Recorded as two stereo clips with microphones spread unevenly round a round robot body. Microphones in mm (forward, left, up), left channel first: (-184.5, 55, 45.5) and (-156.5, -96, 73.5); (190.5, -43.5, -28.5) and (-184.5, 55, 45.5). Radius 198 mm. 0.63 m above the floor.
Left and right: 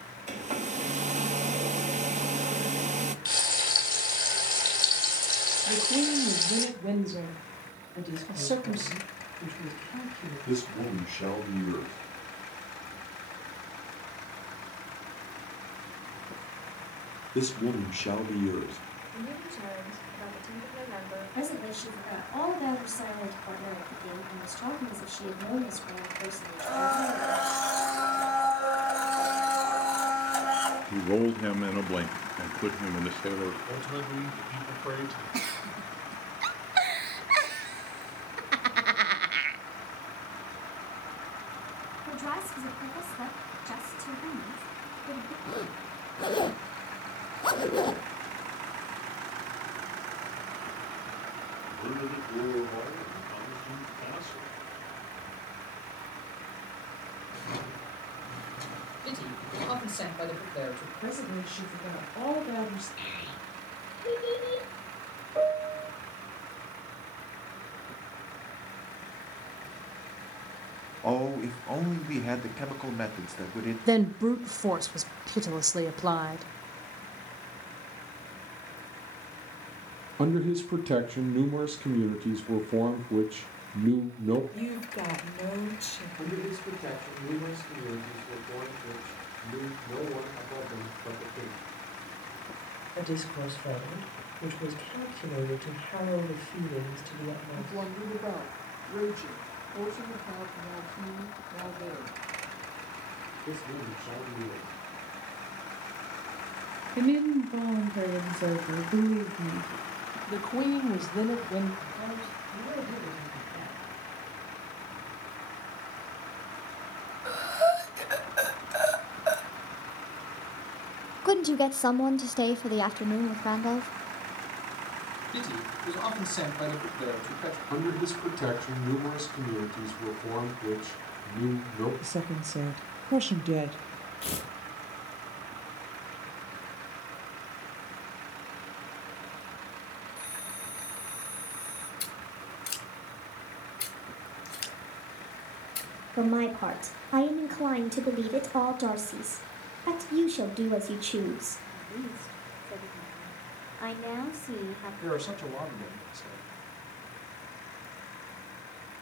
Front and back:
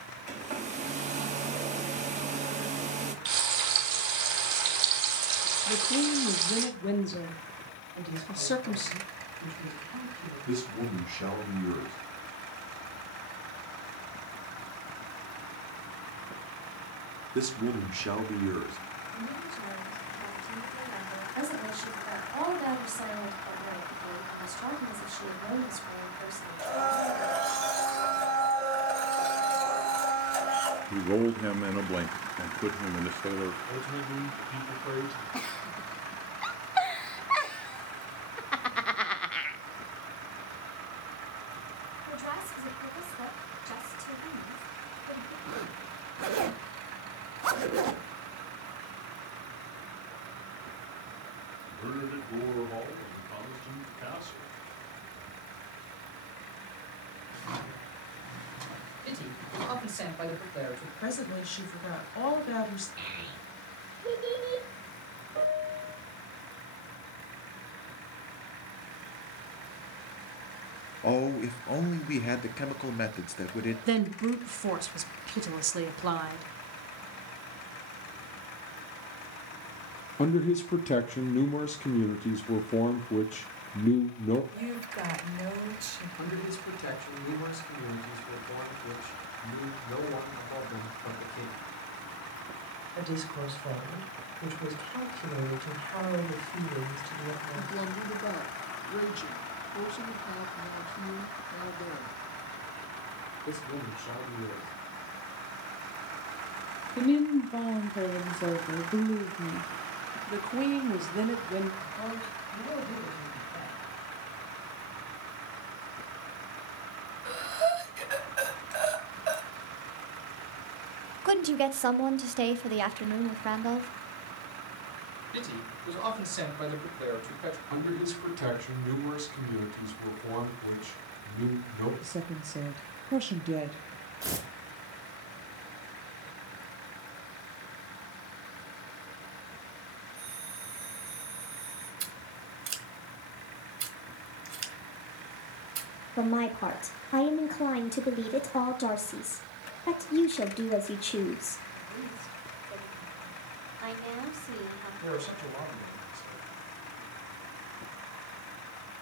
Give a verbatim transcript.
The king was then at Windsor, and his circumcision, which was calculated. This woman shall be yours. This woman shall be yours. When he returned, Captain remember. Presently she forgot all about her silent partner at the gate and was talking as if she had known this man personally. He rolled him in a blanket and put him in a sailor. Ultimately, the people praised him. Her dress was a purple slip just to her knees, but a bit. Bernadette Gore Hall of the Coniston Castle. Kitty was often sent by the bricklayer to. Presently she forgot all about her. Oh, if only we had the chemical methods that would. It then brute force was pitilessly applied. Under his protection, numerous communities were formed which knew no... You've got no chance. Under his protection, numerous communities were formed which knew no one above them but the king. A discourse followed, which was calculated to harrow the feelings to the utmost. One with the back, raging, forcing the path now here, now there. This woman shall be yours. The men involuntarily observed, believe me. The queen was then at Windsor. Couldn't you get someone to stay for the afternoon with Randolph? Kitty was often sent by the bricklayer to fetch. Under his protection, numerous communities were formed which knew no... The second said, crush him dead. For my part, I am inclined to believe it all Darcy's, but you shall do as you choose. Please, said the king. I now see how... There are such a lot of them.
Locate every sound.
0.3 s a hair dryer: 115° right, 0.8 m
3.2 s frying: 130° left, 5.5 m
5.7 s a woman speaking: 50° right, 0.9 m
8.0 s a woman speaking: 135° left, 6 m
10.5 s a man speaking: 135° left, 4.5 m
17.4 s a man speaking: 110° left, 1.5 m
19.1 s a woman speaking: 160° right, 3 m
21.4 s a woman speaking: 145° left, 4 m
26.6 s a blender: straight behind, 5.5 m
30.9 s a man speaking: 60° left, 0.5 m
33.7 s a man speaking: 170° right, 3 m
35.3 s a giggle: 100° right, 0.6 m
42.1 s a woman speaking: 175° left, 5 m
45.4 s a zipper: 125° left, 0.6 m
51.7 s a man speaking: 100° left, 3.5 m
57.3 s a drawer: 120° left, 3 m
59.0 s a man speaking: 155° left, 3 m
61.0 s a woman speaking: 40° left, 2.5 m
63.0 s a child speaking: 95° left, 2.5 m
65.3 s a piano: 150° right, 3.5 m
71.0 s a man speaking: 25° left, 0.7 m
73.9 s a woman speaking: 150° right, 0.8 m
80.2 s a man speaking: 45° right, 0.6 m
84.5 s a woman speaking: 145° left, 2 m
86.2 s a man speaking: 20° left, 2 m
93.0 s a woman speaking: 125° left, 3 m
97.6 s a woman speaking: straight ahead, 1.0 m
103.5 s a man speaking: 30° left, 2 m
107.0 s a woman speaking: 80° right, 0.9 m
110.3 s a woman speaking: 90° left, 1.2 m
111.8 s a man speaking: 90° right, 3 m
117.2 s breathing: 150° right, 1.9 m
121.2 s a woman speaking: 150° left, 0.8 m
125.3 s a man speaking: 160° left, 4.5 m
127.7 s a man speaking: 160° left, 5 m
132.0 s a woman speaking: 115° right, 0.6 m
134.2 s tearing paper: 75° left, 1.6 m
140.2 s a bell: 130° left, 5 m
142.0 s scissors: 105° left, 1.6 m
146.2 s a woman speaking: 55° right, 0.9 m
151.7 s a woman speaking: 170° left, 2.0 m
155.0 s a man speaking: 175° right, 5.5 m